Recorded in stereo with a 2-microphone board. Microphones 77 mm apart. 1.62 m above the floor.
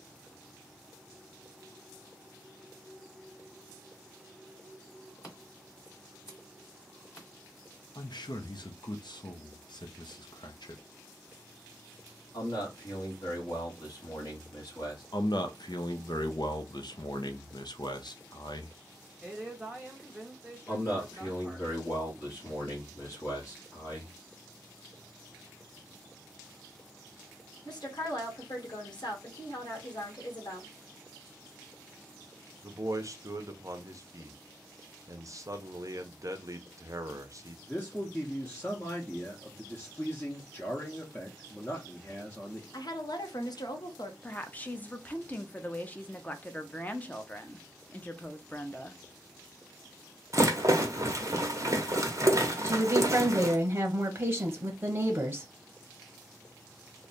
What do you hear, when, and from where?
5.2 s scissors: 35° left (ahead or behind), 2 m
8.0 s a man speaking: 75° left (ahead or behind), 0.6 m
12.3 s a man speaking: 55° left (ahead or behind), 1.4 m
15.1 s a man speaking: 70° left (ahead or behind), 0.5 m
19.2 s a man speaking: 5° right (ahead or behind), 0.7 m
20.7 s a man speaking: 45° left (ahead or behind), 1.5 m
27.6 s a woman speaking: 65° left (ahead or behind), 1.4 m
32.6 s a man speaking: 45° right (ahead or behind), 0.7 m
37.7 s a man speaking: 20° left (ahead or behind), 0.8 m
42.7 s a woman speaking: 60° left (ahead or behind), 0.8 m
44.2 s a woman speaking: 20° left (ahead or behind), 0.7 m
50.3 s a rattle: 40° right (ahead or behind), 0.8 m
52.6 s a woman speaking: 25° right (ahead or behind), 0.8 m